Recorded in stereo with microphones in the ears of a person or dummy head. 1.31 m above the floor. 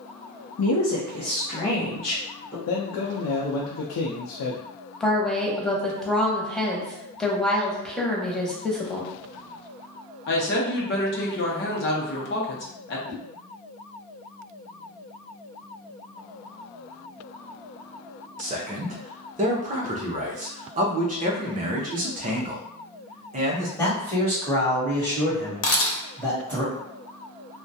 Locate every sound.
0.6 s a woman speaking: 85° left, 0.6 m; by 2.6 s 5° left (ahead or behind), 1.1 m
2.7 s a man speaking: 80° left, 0.6 m
5.0 s a woman speaking: centre (ahead or behind), 0.7 m
10.3 s a woman speaking: 50° left (ahead or behind), 0.7 m
13.1 s a whoosh: 45° right (ahead or behind), 0.7 m
18.4 s a man speaking: 25° right (ahead or behind), 0.6 m
23.8 s a man speaking: 20° left (ahead or behind), 1.3 m
25.6 s a camera shutter: 75° left (ahead or behind), 0.7 m